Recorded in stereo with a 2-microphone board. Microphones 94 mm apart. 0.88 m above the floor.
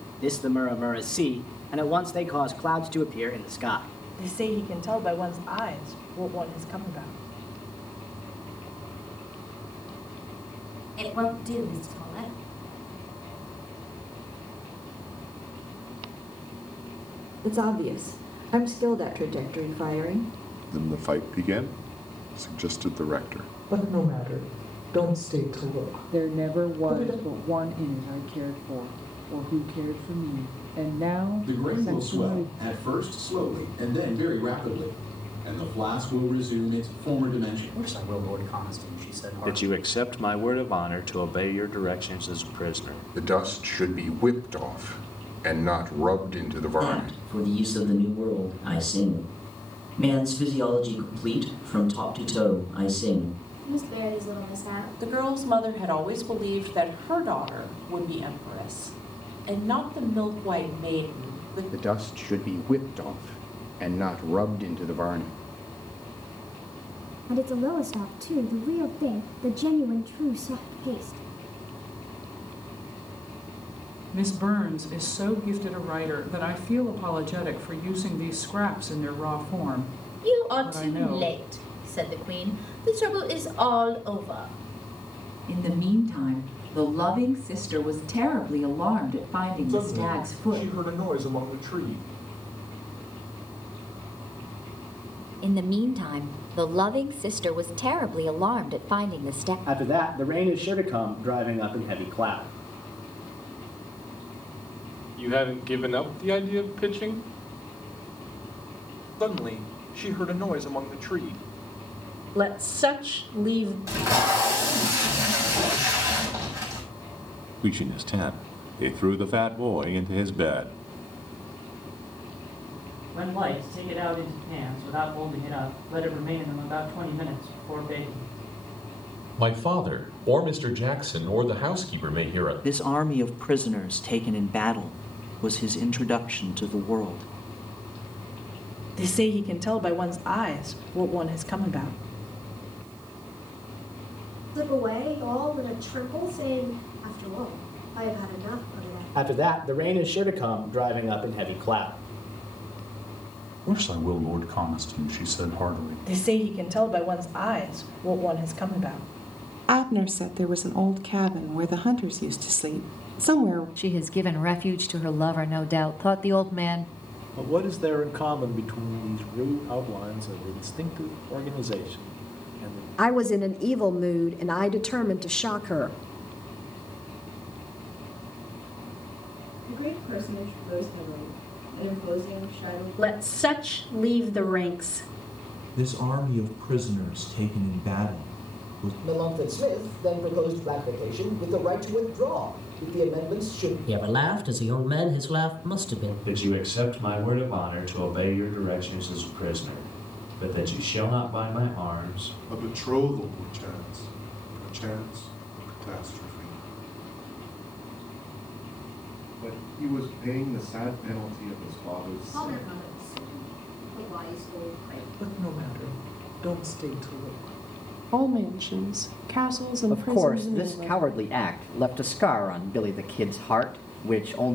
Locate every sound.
0.2 s a man speaking: 5° left (ahead or behind), 1.5 m
4.2 s a woman speaking: 15° right (ahead or behind), 3 m
11.0 s a woman speaking: 5° right (ahead or behind), 8 m
17.4 s a woman speaking: 50° right (ahead or behind), 1.3 m
20.7 s a man speaking: 30° right (ahead or behind), 0.9 m
23.7 s a woman speaking: 40° right (ahead or behind), 2.5 m
26.1 s a woman speaking: 60° right (ahead or behind), 0.9 m
31.4 s a man speaking: 55° right (ahead or behind), 7.5 m
37.8 s a man speaking: 40° right (ahead or behind), 4.5 m
39.5 s a man speaking: 55° left (ahead or behind), 0.8 m
43.1 s a man speaking: 25° right (ahead or behind), 2.5 m
46.8 s a man speaking: centre (ahead or behind), 7.5 m
53.6 s a woman speaking: 55° right (ahead or behind), 9 m
55.0 s a woman speaking: 60° right (ahead or behind), 3.5 m
61.7 s a man speaking: 5° right (ahead or behind), 0.7 m
67.3 s a woman speaking: 50° right (ahead or behind), 1.3 m
74.1 s a woman speaking: 25° right (ahead or behind), 3.5 m
80.2 s a woman speaking: 20° right (ahead or behind), 3.5 m
85.5 s a woman speaking: 30° right (ahead or behind), 6.5 m
89.7 s a man speaking: 60° right (ahead or behind), 9.5 m
95.4 s a woman speaking: 55° right (ahead or behind), 0.9 m
99.7 s a man speaking: 50° right (ahead or behind), 1.5 m
105.2 s a man speaking: 10° left (ahead or behind), 2 m
109.2 s a man speaking: 15° left (ahead or behind), 1.9 m
112.3 s a woman speaking: 55° right (ahead or behind), 2 m
113.9 s tape being pulled: 35° right (ahead or behind), 6.5 m
117.6 s a man speaking: 55° right (ahead or behind), 0.9 m
123.1 s a man speaking: 35° right (ahead or behind), 6 m
129.4 s a man speaking: 80° right, 3 m
132.6 s a man speaking: 15° left (ahead or behind), 1.2 m
139.0 s a woman speaking: centre (ahead or behind), 2 m
144.6 s a woman speaking: 50° right (ahead or behind), 9 m
149.2 s a man speaking: 70° right (ahead or behind), 2.5 m
153.7 s a man speaking: 75° right (ahead or behind), 2 m
156.1 s a woman speaking: 10° right (ahead or behind), 3 m
159.7 s a woman speaking: 70° right (ahead or behind), 1.0 m
163.8 s a woman speaking: 25° left (ahead or behind), 0.8 m
167.4 s a man speaking: 20° right (ahead or behind), 1.8 m
173.0 s a woman speaking: 10° left (ahead or behind), 0.8 m
179.7 s a woman speaking: 85° right, 7.5 m
183.0 s a woman speaking: 10° left (ahead or behind), 1.9 m
185.8 s a man speaking: 70° right (ahead or behind), 1.9 m
189.0 s a man speaking: 70° right (ahead or behind), 3.5 m
193.9 s a man speaking: 75° right (ahead or behind), 2.5 m
196.2 s a man speaking: 70° right (ahead or behind), 6.5 m
202.5 s a man speaking: 15° right (ahead or behind), 6.5 m
209.4 s a man speaking: 20° right (ahead or behind), 5.5 m
212.3 s a woman speaking: 25° right (ahead or behind), 7.5 m
215.2 s a woman speaking: 25° right (ahead or behind), 4 m
218.1 s a woman speaking: 45° right (ahead or behind), 1.2 m
219.9 s a man speaking: 20° left (ahead or behind), 0.9 m